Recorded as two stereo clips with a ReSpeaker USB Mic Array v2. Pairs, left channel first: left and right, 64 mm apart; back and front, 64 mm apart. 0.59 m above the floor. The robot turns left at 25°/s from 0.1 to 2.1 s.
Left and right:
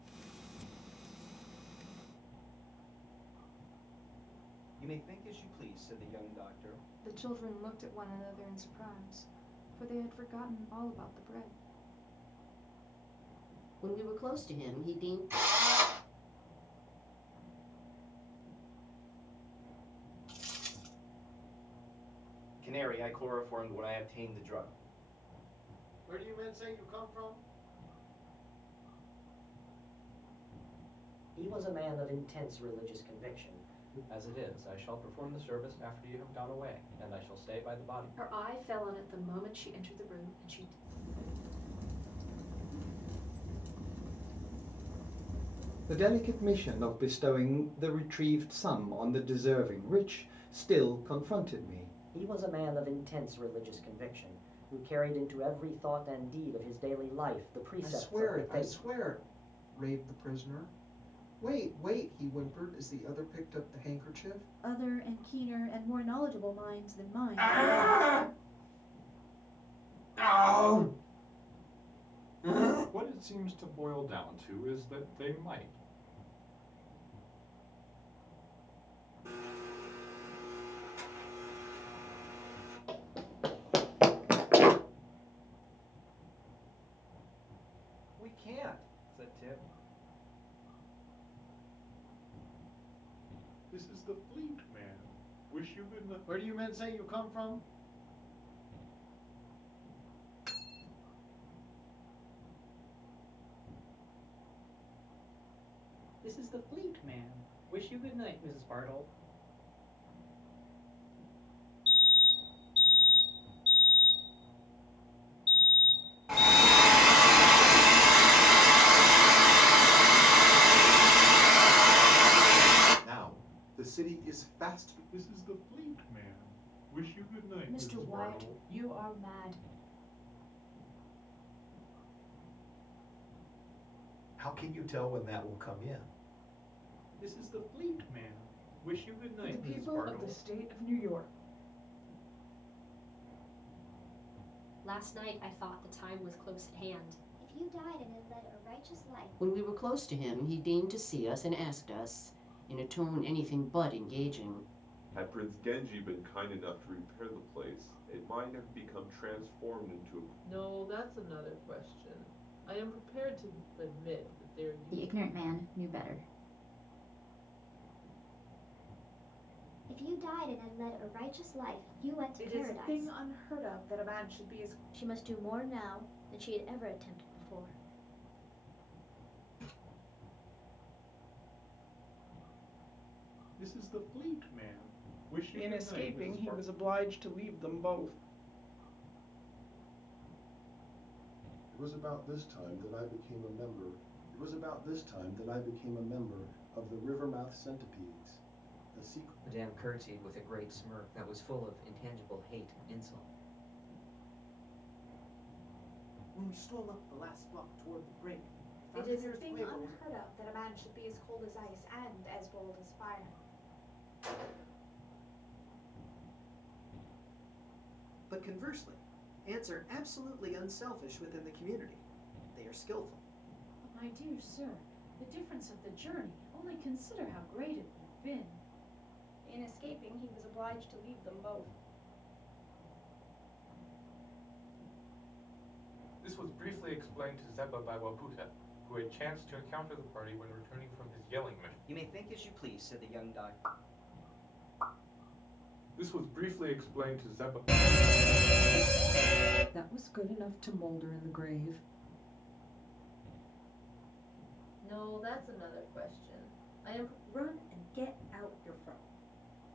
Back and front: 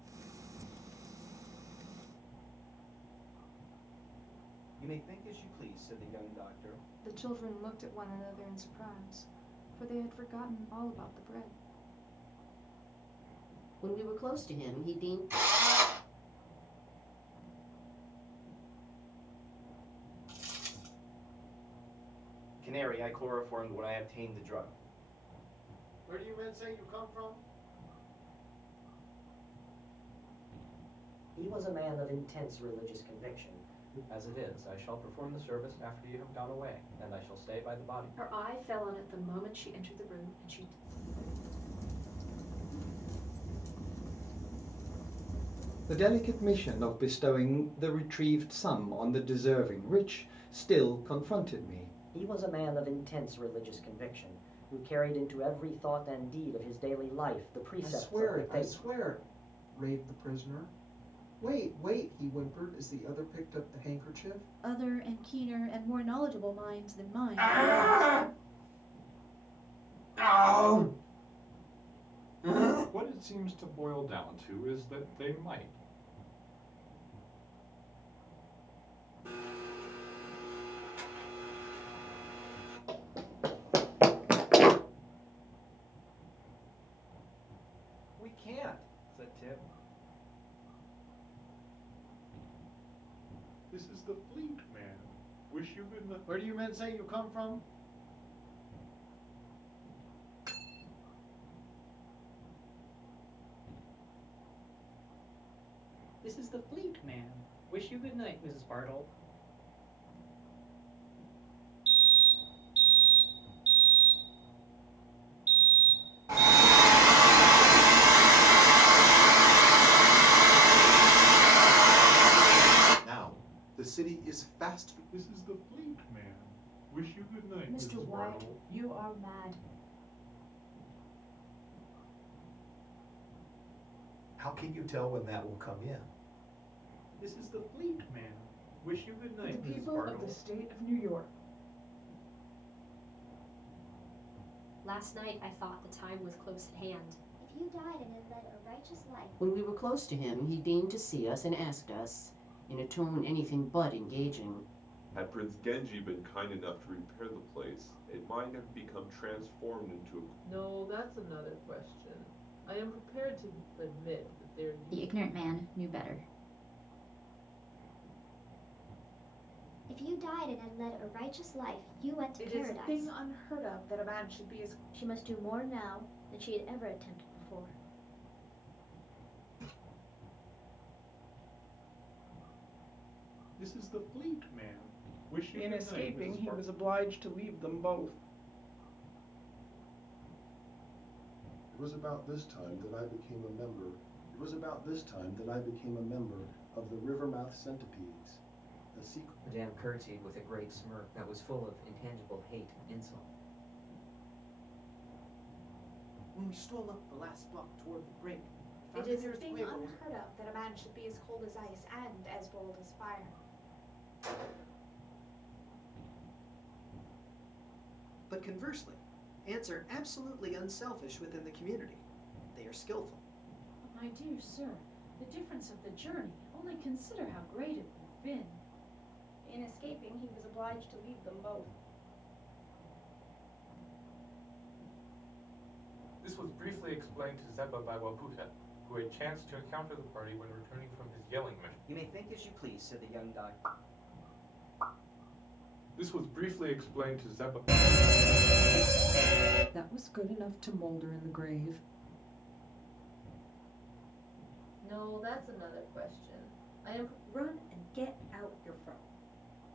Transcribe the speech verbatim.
You may think as you please, said the young doctor. The children looked at one another in surprise, for they had forgotten all about the bread. When we were close to him, he deemed... Canary, I chloroformed when I obtained the drug. Where do you men say you come from? He was a man of intense religious conviction. As it is, I shall perform the service after you have gone away, and I shall stay by the body. Her eye fell on it the moment she entered the room, and she... The delicate mission of bestowing the retrieved sum on the deserving rich still confronted me. He was a man of intense religious conviction, who carried into every thought and deed of his daily life the precepts I swear of the faith. I swear it, raved the prisoner. Wait, wait, he whimpered as the other picked up the handkerchief. Other and keener and more knowledgeable minds than mine. Ah! Oh! What it seems to boil down to is that they might. We can't, said Tip. This is the Fleet, man. Wish you good luck. Where do you men say you come from? This is the Fleet, man. Wish you good night, Missus Bartle. The city is fast. This is the Fleet, man. Wish you good night, Mister Wyatt, Bartle. You are mad. How can you tell when that will come in? This is the Fleet, man. Wish you good night, Missus Bartle. The people of the state of New York. Last night I thought the time was close at hand. If you died and had led a righteous life. When we were close to him, he deigned to see us and asked us, in a tone anything but engaging. Had Prince Genji been kind enough to repair the place, it might have become transformed into a... No, that's another question. I am prepared to admit that there... The ignorant man knew better. If you died and had led a righteous life, you went to it paradise. It is a thing unheard of that a man should be as... She must do more now than she had ever attempted before. This is the Fleet, man. Wish you In escaping, he was obliged to leave them both. It was about this time that I became a member. It was about this time that I became a member of the Rivermouth Centipedes. A secret. Madame curtsied with a great smirk that was full of intangible hate and insult. When we strolled up the last block toward the brig, it is a thing unheard of that a man should be as cold as ice and as bold as fire. But conversely, ants are absolutely unselfish within the community. They are skillful. But my dear sir, the difference of the journey, only consider how great it would have been. In escaping, he was obliged to leave them both. This was briefly explained to Zeppa by Wapoota, who had chanced to encounter the party when returning from his yelling mission. You may think as you please, said the young doctor. This was briefly explained to Zeppa. That was good enough to molder in the grave. No, that's another question. I am... Run and get out your phone.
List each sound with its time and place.
4.8 s a man speaking: straight ahead, 1.9 m
7.0 s a woman speaking: 130° left, 0.6 m
13.8 s a woman speaking: 140° left, 1.2 m
15.3 s a drill: 45° right, 1.1 m
20.3 s crumpling: 15° left, 1.5 m
22.6 s a man speaking: 30° left, 1.9 m
26.1 s a man speaking: 30° right, 1.3 m
31.4 s a man speaking: 20° right, 2 m
34.1 s a man speaking: 20° right, 1.5 m
38.2 s a woman speaking: 40° right, 1.4 m
40.8 s a crack: 140° right, 0.7 m
45.9 s a man speaking: 115° right, 0.6 m
52.1 s a man speaking: 125° right, 0.8 m
57.8 s a woman speaking: straight ahead, 2 m
64.6 s a woman speaking: 75° left, 0.7 m
67.4 s a shout: 50° left, 1.8 m
72.9 s a man speaking: 60° right, 1.2 m
79.2 s a blender: 50° right, 1.1 m
82.9 s running footsteps: 15° left, 1.4 m; by 84.8 s 105° right, 0.7 m
88.2 s a man speaking: 130° right, 0.7 m
93.7 s a man speaking: 50° left, 1.4 m
96.3 s a man speaking: 35° left, 0.6 m
100.5 s cutlery clinking: straight ahead, 1.9 m
106.2 s a man speaking: 90° right, 1.3 m
111.9 s a fire alarm: 20° left, 1.7 m
116.3 s a hair dryer: 5° right, 1.4 m
123.0 s a man speaking: 65° right, 0.9 m
125.1 s a man speaking: 40° left, 1.9 m
127.7 s a woman speaking: 10° right, 1.4 m
134.4 s a man speaking: 25° left, 2.5 m
137.2 s a man speaking: 30° right, 2 m
139.4 s a woman speaking: 25° left, 1.4 m
144.8 s a woman speaking: 30° left, 1.8 m
147.4 s a woman speaking: straight ahead, 1.4 m
149.4 s a woman speaking: 170° left, 0.7 m
155.2 s a man speaking: 105° right, 0.9 m
160.4 s a woman speaking: 5° right, 1.8 m
164.9 s a woman speaking: 70° right, 0.8 m
169.9 s a woman speaking: 95° right, 0.9 m
172.4 s a woman speaking: 130° right, 1.3 m
174.9 s a woman speaking: 160° left, 0.6 m
179.6 s a splash: 20° left, 1.6 m
183.6 s a man speaking: 115° left, 1.0 m
185.5 s a woman speaking: 20° right, 0.6 m
191.7 s a man speaking: 65° right, 1.5 m
194.3 s a man speaking: 130° right, 0.9 m
199.4 s a man speaking: 10° left, 1.8 m
206.3 s a man speaking: 80° left, 1.0 m
208.9 s a woman speaking: 85° left, 1.2 m
214.2 s a gunshot: 25° right, 1.8 m
218.3 s a man speaking: 100° right, 0.8 m
223.8 s a woman speaking: 50° right, 1.5 m
229.4 s a woman speaking: 160° left, 0.9 m
236.2 s a man speaking: 25° left, 2 m
241.9 s a man speaking: 10° left, 1.1 m
243.6 s a pop: straight ahead, 1.4 m
246.0 s a man speaking: 55° right, 1.2 m
247.7 s an alarm: 20° left, 0.6 m
249.7 s a woman speaking: 55° left, 0.6 m
254.8 s a woman speaking: 35° left, 1.8 m
257.3 s a woman speaking: 120° left, 1.1 m